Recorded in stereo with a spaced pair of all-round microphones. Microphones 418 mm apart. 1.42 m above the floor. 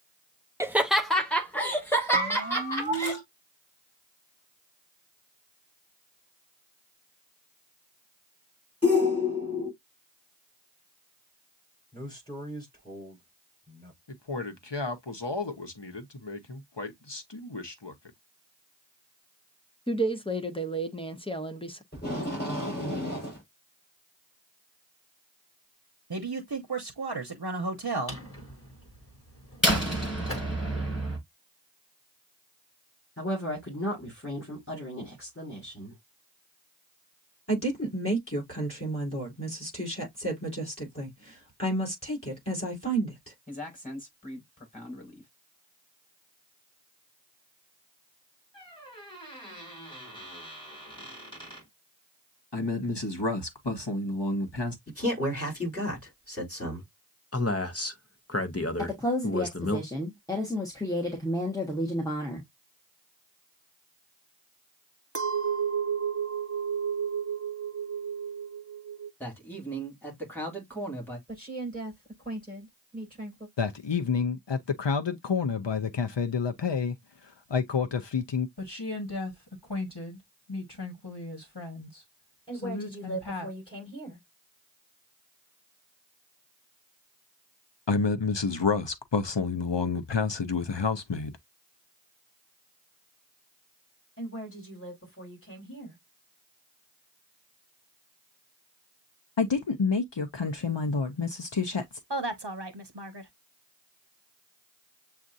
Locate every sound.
0.6 s laughter: 5° right (ahead or behind), 0.6 m; by 3.1 s 5° left (ahead or behind), 3.5 m
2.1 s a bell: 25° left (ahead or behind), 3 m
8.8 s a shout: 30° left (ahead or behind), 3 m
11.9 s a man speaking: 10° left (ahead or behind), 5 m
14.1 s a man speaking: 75° left (ahead or behind), 1.0 m
19.9 s a woman speaking: 15° left (ahead or behind), 0.8 m
21.9 s tape being pulled: 25° left (ahead or behind), 4 m
26.1 s a man speaking: 60° right (ahead or behind), 0.8 m
28.1 s a drawer: 30° left (ahead or behind), 1.4 m
29.6 s a door slam: 25° left (ahead or behind), 5.5 m
33.2 s a woman speaking: 30° left (ahead or behind), 4.5 m
37.5 s a woman speaking: 30° left (ahead or behind), 4.5 m
43.5 s a man speaking: 20° left (ahead or behind), 4.5 m
48.5 s a squeak: 10° left (ahead or behind), 3.5 m
52.5 s a man speaking: 75° left (ahead or behind), 1.4 m
54.9 s a man speaking: 35° left (ahead or behind), 3 m
57.3 s a man speaking: 35° left (ahead or behind), 0.9 m
58.8 s a woman speaking: 10° left (ahead or behind), 1.2 m
65.2 s a clink: 35° right (ahead or behind), 0.8 m
69.2 s a man speaking: 5° left (ahead or behind), 2.5 m
71.3 s a woman speaking: 10° left (ahead or behind), 5.5 m
73.6 s a man speaking: 85° left, 0.5 m
78.6 s a woman speaking: 65° left (ahead or behind), 1.5 m
82.5 s a woman speaking: 10° left (ahead or behind), 6 m
87.9 s a man speaking: 85° left, 0.7 m
94.2 s a woman speaking: 30° left (ahead or behind), 3.5 m
99.4 s a woman speaking: 85° left, 0.6 m
102.1 s a woman speaking: 75° right (ahead or behind), 1.0 m